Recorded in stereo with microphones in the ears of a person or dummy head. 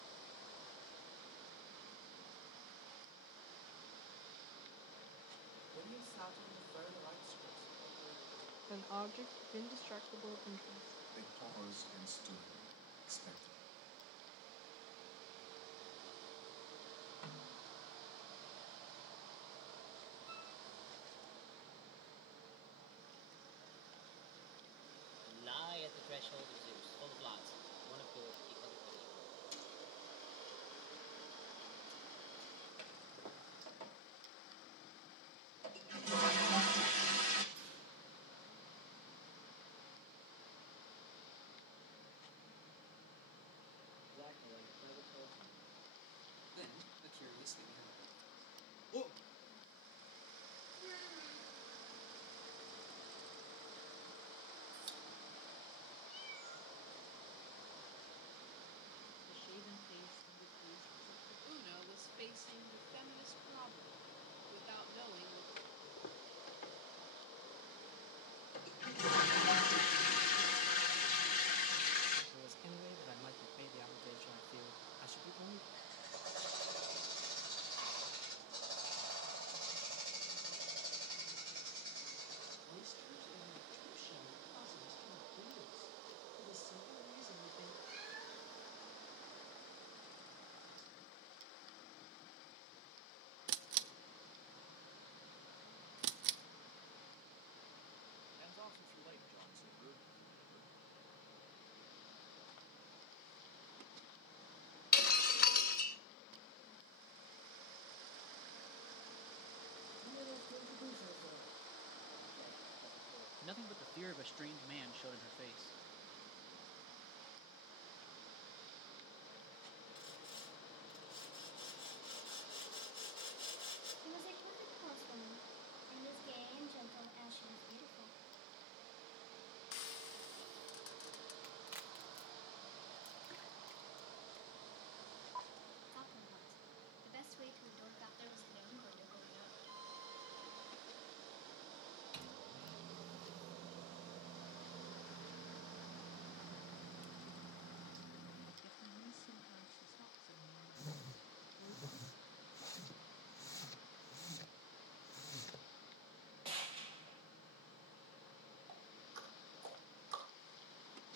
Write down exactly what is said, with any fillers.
When you sat on the further outskirts of the room, an object of indestructible interest. They paused and stood, expectant. Lie at the threshold of Zeus, full of lots, one of good, equal to good. Exactly, like a never told me. Then, a curious thing happened. Oh! Una was facing the feminist problem without knowing what. There was any way that I might have made the allegation I feel I should be going. Oysters and two-shell cousins can do this for the simple reason that they. Off if you like, John Silver. Nothing but the fear of a strange man showed in her face. She was a perfect horsewoman, and as gay and gentle as she was beautiful. The best way to adore out there was the young girl growing up. Sometimes she stops and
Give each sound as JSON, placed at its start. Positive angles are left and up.
{"t": 5.7, "sound": "a woman speaking", "side_deg": -90, "distance_m": 6.0}
{"t": 8.7, "sound": "a woman speaking", "side_deg": -10, "distance_m": 0.7}
{"t": 11.1, "sound": "a man speaking", "side_deg": -80, "distance_m": 7.0}
{"t": 17.2, "sound": "a snare drum", "side_deg": -80, "distance_m": 4.5}
{"t": 20.3, "sound": "a flute", "side_deg": -75, "distance_m": 6.0}
{"t": 25.2, "sound": "a man speaking", "side_deg": -30, "distance_m": 1.3}
{"t": 29.5, "sound": "a dropped coin", "side_deg": -35, "distance_m": 4.5}
{"t": 32.8, "sound": "a toilet flushing", "side_deg": -45, "distance_m": 3.5}
{"t": 37.5, "sound": "a gunshot", "side_deg": -80, "distance_m": 9.0}
{"t": 44.0, "sound": "a man speaking", "side_deg": -30, "distance_m": 5.0}
{"t": 46.5, "sound": "a man speaking", "side_deg": -85, "distance_m": 4.0}
{"t": 48.9, "sound": "a shout", "side_deg": 40, "distance_m": 0.5}
{"t": 50.8, "sound": "a child speaking", "side_deg": -70, "distance_m": 5.0}
{"t": 54.7, "sound": "a pop", "side_deg": -30, "distance_m": 1.2}
{"t": 56.1, "sound": "a cat meowing", "side_deg": -50, "distance_m": 5.0}
{"t": 59.3, "sound": "a woman speaking", "side_deg": 5, "distance_m": 2.5}
{"t": 61.4, "sound": "a woman speaking", "side_deg": -50, "distance_m": 1.4}
{"t": 65.6, "sound": "a toilet flushing", "side_deg": 40, "distance_m": 2.0}
{"t": 72.3, "sound": "a man speaking", "side_deg": -75, "distance_m": 1.3}
{"t": 75.8, "sound": "a drill", "side_deg": -65, "distance_m": 5.0}
{"t": 82.7, "sound": "a woman speaking", "side_deg": -60, "distance_m": 3.5}
{"t": 87.8, "sound": "a cat meowing", "side_deg": -75, "distance_m": 3.5}
{"t": 93.5, "sound": "a camera shutter", "side_deg": -65, "distance_m": 0.7}
{"t": 98.4, "sound": "a man speaking", "side_deg": -90, "distance_m": 2.0}
{"t": 104.9, "sound": "breaking glass", "side_deg": 45, "distance_m": 2.5}
{"t": 110.0, "sound": "a man speaking", "side_deg": -45, "distance_m": 3.5}
{"t": 113.4, "sound": "a man speaking", "side_deg": -5, "distance_m": 0.5}
{"t": 120.0, "sound": "sawing", "side_deg": 25, "distance_m": 1.3}
{"t": 124.0, "sound": "a woman speaking", "side_deg": -40, "distance_m": 3.0}
{"t": 129.7, "sound": "frying", "side_deg": 60, "distance_m": 0.6}
{"t": 131.4, "sound": "a crack", "side_deg": -10, "distance_m": 0.9}
{"t": 135.9, "sound": "a woman speaking", "side_deg": -65, "distance_m": 3.0}
{"t": 138.2, "sound": "a woman speaking", "side_deg": -75, "distance_m": 6.0}
{"t": 139.6, "sound": "a violin", "side_deg": -15, "distance_m": 1.0}
{"t": 142.1, "sound": "a microwave", "side_deg": -85, "distance_m": 2.0}
{"t": 148.6, "sound": "a woman speaking", "side_deg": 65, "distance_m": 0.7}
{"t": 150.8, "sound": "a whoosh", "side_deg": 15, "distance_m": 0.6}
{"t": 156.4, "sound": "a gunshot", "side_deg": -25, "distance_m": 1.8}
{"t": 158.7, "sound": "ticking", "side_deg": -70, "distance_m": 7.0}